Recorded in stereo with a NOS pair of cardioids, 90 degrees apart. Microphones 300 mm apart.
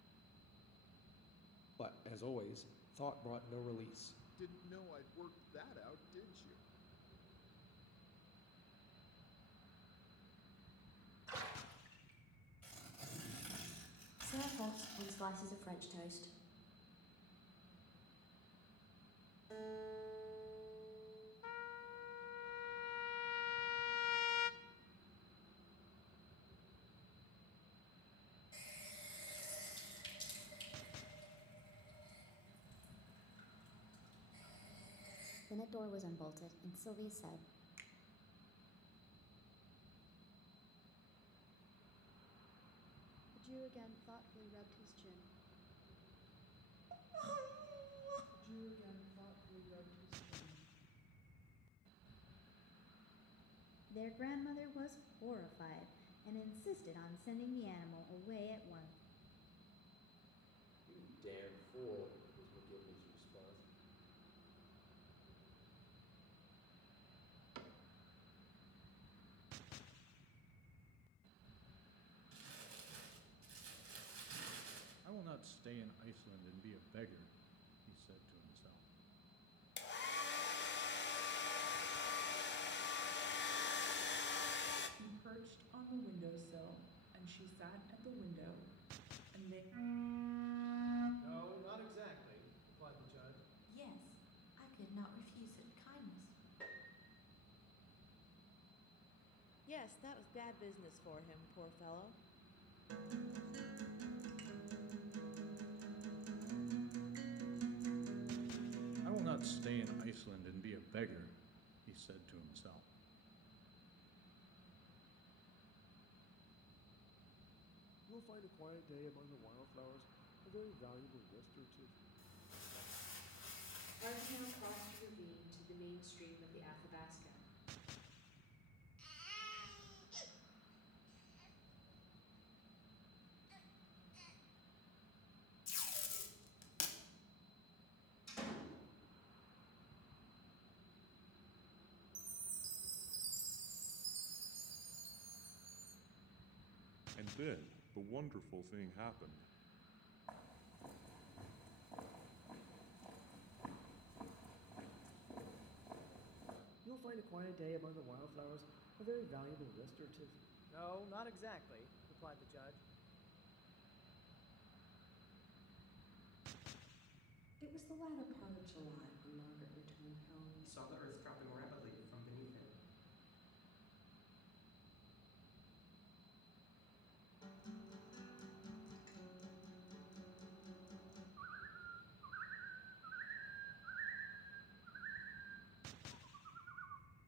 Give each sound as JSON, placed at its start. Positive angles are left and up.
{"t": 1.8, "sound": "a man speaking", "azimuth_deg": 20, "distance_m": 0.9}
{"t": 4.4, "sound": "a woman speaking", "azimuth_deg": 40, "distance_m": 0.7}
{"t": 11.3, "sound": "a splash", "azimuth_deg": -10, "distance_m": 5.5}
{"t": 12.6, "sound": "tearing paper", "azimuth_deg": 5, "distance_m": 6.0}
{"t": 14.2, "sound": "a woman speaking", "azimuth_deg": 10, "distance_m": 3.0}
{"t": 19.5, "sound": "a guitar", "azimuth_deg": 0, "distance_m": 5.5}
{"t": 21.4, "sound": "a trumpet", "azimuth_deg": 65, "distance_m": 0.7}
{"t": 28.5, "sound": "a running tap", "azimuth_deg": 15, "distance_m": 5.0}
{"t": 35.5, "sound": "a woman speaking", "azimuth_deg": 10, "distance_m": 1.0}
{"t": 37.8, "sound": "a finger snap", "azimuth_deg": -10, "distance_m": 1.2}
{"t": 43.4, "sound": "a woman speaking", "azimuth_deg": -5, "distance_m": 0.9}
{"t": 46.9, "sound": "crying", "azimuth_deg": -35, "distance_m": 1.2}
{"t": 48.3, "sound": "a woman speaking", "azimuth_deg": 5, "distance_m": 4.0}
{"t": 53.9, "sound": "a woman speaking", "azimuth_deg": 35, "distance_m": 0.7}
{"t": 60.9, "sound": "a man speaking", "azimuth_deg": 15, "distance_m": 5.0}
{"t": 67.5, "sound": "a cupboard door", "azimuth_deg": -60, "distance_m": 1.2}
{"t": 72.3, "sound": "crumpling", "azimuth_deg": -50, "distance_m": 3.5}
{"t": 75.0, "sound": "a man speaking", "azimuth_deg": -45, "distance_m": 0.6}
{"t": 79.8, "sound": "a hair dryer", "azimuth_deg": 40, "distance_m": 1.2}
{"t": 85.0, "sound": "a woman speaking", "azimuth_deg": -40, "distance_m": 1.9}
{"t": 89.7, "sound": "a flute", "azimuth_deg": -60, "distance_m": 1.5}
{"t": 91.2, "sound": "a man speaking", "azimuth_deg": -35, "distance_m": 4.5}
{"t": 93.7, "sound": "a woman speaking", "azimuth_deg": 65, "distance_m": 2.5}
{"t": 96.6, "sound": "a piano", "azimuth_deg": 5, "distance_m": 3.5}
{"t": 99.7, "sound": "a woman speaking", "azimuth_deg": 25, "distance_m": 0.7}
{"t": 102.9, "sound": "a guitar", "azimuth_deg": -50, "distance_m": 1.0}
{"t": 109.0, "sound": "a man speaking", "azimuth_deg": -40, "distance_m": 0.8}
{"t": 118.1, "sound": "a man speaking", "azimuth_deg": 20, "distance_m": 0.9}
{"t": 122.2, "sound": "crumpling", "azimuth_deg": 45, "distance_m": 2.5}
{"t": 124.0, "sound": "a woman speaking", "azimuth_deg": 35, "distance_m": 4.5}
{"t": 129.0, "sound": "a baby crying", "azimuth_deg": 5, "distance_m": 2.5}
{"t": 135.7, "sound": "tape being pulled", "azimuth_deg": 65, "distance_m": 1.7}
{"t": 138.3, "sound": "a door slam", "azimuth_deg": 0, "distance_m": 5.5}
{"t": 142.2, "sound": "a chime", "azimuth_deg": -40, "distance_m": 1.7}
{"t": 147.2, "sound": "a man speaking", "azimuth_deg": -35, "distance_m": 0.5}
{"t": 150.3, "sound": "footsteps", "azimuth_deg": 0, "distance_m": 6.0}
{"t": 156.8, "sound": "a man speaking", "azimuth_deg": -25, "distance_m": 1.2}
{"t": 160.7, "sound": "a man speaking", "azimuth_deg": 10, "distance_m": 0.6}
{"t": 167.6, "sound": "a woman speaking", "azimuth_deg": 0, "distance_m": 5.5}
{"t": 170.6, "sound": "a man speaking", "azimuth_deg": 65, "distance_m": 3.5}
{"t": 177.4, "sound": "a guitar", "azimuth_deg": 15, "distance_m": 1.7}
{"t": 181.4, "sound": "a bird", "azimuth_deg": -55, "distance_m": 1.2}